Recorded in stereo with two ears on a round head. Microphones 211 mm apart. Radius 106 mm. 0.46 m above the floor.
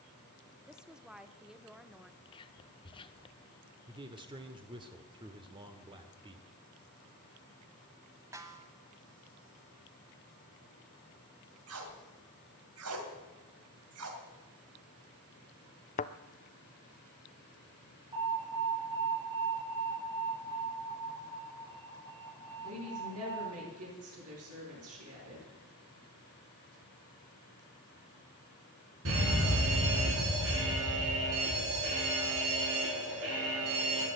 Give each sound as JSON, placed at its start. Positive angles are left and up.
{"t": 0.7, "sound": "a woman speaking", "side_deg": -5, "distance_m": 0.8}
{"t": 2.2, "sound": "whispering", "side_deg": 20, "distance_m": 0.9}
{"t": 3.9, "sound": "a man speaking", "side_deg": -20, "distance_m": 1.1}
{"t": 8.3, "sound": "a snare drum", "side_deg": -15, "distance_m": 1.3}
{"t": 11.7, "sound": "tape being pulled", "side_deg": -70, "distance_m": 3.0}
{"t": 16.0, "sound": "a thud", "side_deg": 30, "distance_m": 0.5}
{"t": 18.1, "sound": "an alarm", "side_deg": -20, "distance_m": 7.5}
{"t": 22.6, "sound": "a woman speaking", "side_deg": -70, "distance_m": 8.0}
{"t": 29.1, "sound": "a fire alarm", "side_deg": -60, "distance_m": 8.0}